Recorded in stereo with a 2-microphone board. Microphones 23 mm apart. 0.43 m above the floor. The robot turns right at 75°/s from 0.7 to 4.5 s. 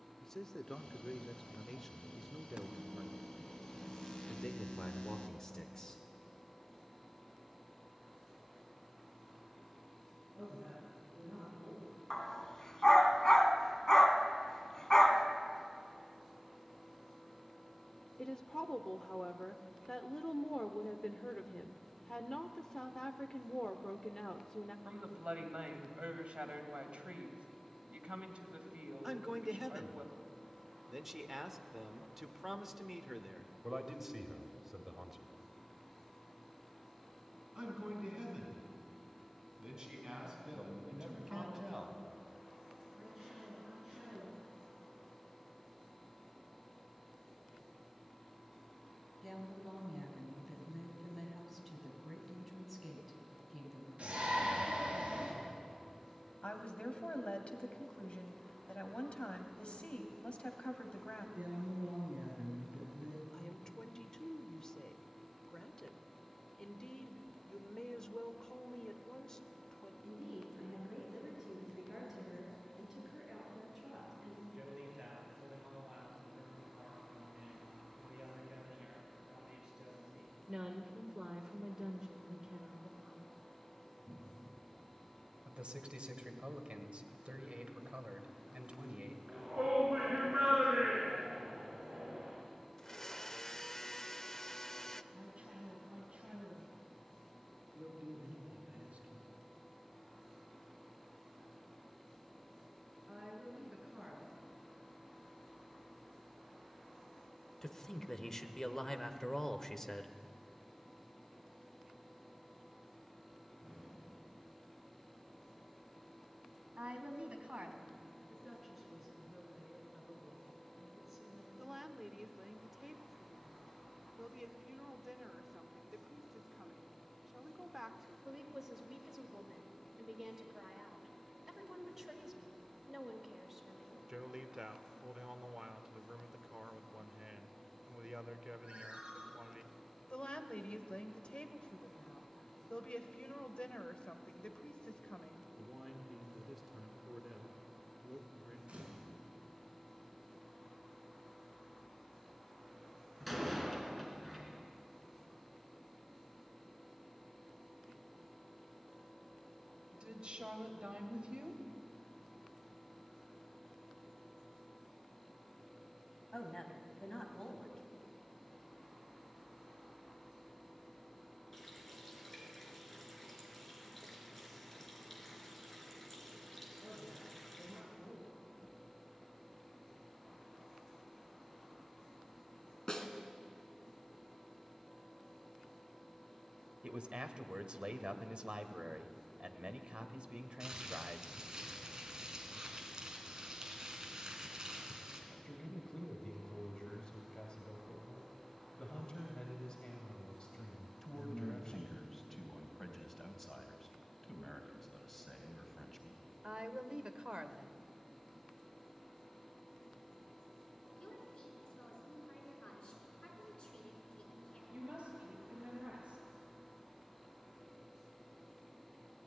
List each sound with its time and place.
0.2 s a man speaking: 25° left (ahead or behind), 0.7 m; by 3.3 s 25° right (ahead or behind), 0.7 m
2.6 s a microwave: 75° right, 2.5 m; by 5.3 s 70° left, 2.5 m
4.3 s a man speaking: 35° left (ahead or behind), 1.4 m; by 6.0 s 30° left (ahead or behind), 1.4 m
10.3 s a woman speaking: 20° right (ahead or behind), 9.5 m
12.1 s a dog barking: 25° left (ahead or behind), 1.7 m
18.2 s a woman speaking: 30° left (ahead or behind), 0.8 m
24.9 s a woman speaking: 65° right (ahead or behind), 2.5 m
29.0 s a man speaking: 10° right (ahead or behind), 1.2 m
33.6 s a man speaking: 15° right (ahead or behind), 2 m
37.5 s a man speaking: 30° right (ahead or behind), 5 m
40.5 s a man speaking: 10° right (ahead or behind), 3.5 m
42.9 s a man speaking: 5° right (ahead or behind), 7 m
49.2 s a woman speaking: 5° left (ahead or behind), 4 m
54.0 s a shout: 55° right (ahead or behind), 8.5 m
56.4 s a woman speaking: 65° left (ahead or behind), 2 m
61.4 s a woman speaking: 75° right (ahead or behind), 6.5 m
63.3 s a woman speaking: 30° left (ahead or behind), 1.1 m
70.0 s a woman speaking: 10° right (ahead or behind), 8.5 m
74.5 s a man speaking: 20° right (ahead or behind), 9 m
80.5 s a woman speaking: 30° right (ahead or behind), 1.3 m
84.1 s a cupboard door: 20° left (ahead or behind), 9 m
85.5 s a man speaking: 60° right (ahead or behind), 2 m
89.3 s a shout: 35° right (ahead or behind), 6 m
92.8 s a blender: 25° left (ahead or behind), 0.6 m
95.1 s a man speaking: 70° right (ahead or behind), 3.5 m
97.7 s a man speaking: 65° right (ahead or behind), 4.5 m
103.1 s a woman speaking: 20° right (ahead or behind), 6.5 m
107.6 s a man speaking: 25° left (ahead or behind), 1.2 m
113.6 s an explosion: 15° left (ahead or behind), 10 m
116.8 s a woman speaking: 70° right (ahead or behind), 3 m
118.3 s a woman speaking: centre (ahead or behind), 4.5 m
121.6 s a woman speaking: 15° right (ahead or behind), 1.1 m
128.2 s a woman speaking: 10° right (ahead or behind), 1.9 m
134.1 s a man speaking: 30° right (ahead or behind), 1.0 m
138.6 s a ringtone: 45° right (ahead or behind), 5.5 m
140.1 s a woman speaking: 55° left (ahead or behind), 1.5 m
145.6 s a man speaking: 5° left (ahead or behind), 1.5 m
148.7 s a camera shutter: 50° right (ahead or behind), 6 m
153.2 s a door slam: 5° left (ahead or behind), 3 m
159.9 s a woman speaking: 50° right (ahead or behind), 2.5 m
166.3 s a woman speaking: 35° left (ahead or behind), 3 m
171.5 s a running tap: 15° left (ahead or behind), 4 m
176.8 s a woman speaking: 20° right (ahead or behind), 8 m
182.9 s a snare drum: 35° left (ahead or behind), 2 m
186.8 s a man speaking: 55° right (ahead or behind), 1.5 m
190.6 s crumpling: 30° right (ahead or behind), 3.5 m
195.3 s a man speaking: 45° left (ahead or behind), 2 m
201.0 s a man speaking: 10° left (ahead or behind), 3 m
206.4 s a woman speaking: 40° right (ahead or behind), 1.2 m
211.0 s a woman speaking: 50° left (ahead or behind), 6.5 m
214.7 s a woman speaking: 50° right (ahead or behind), 8 m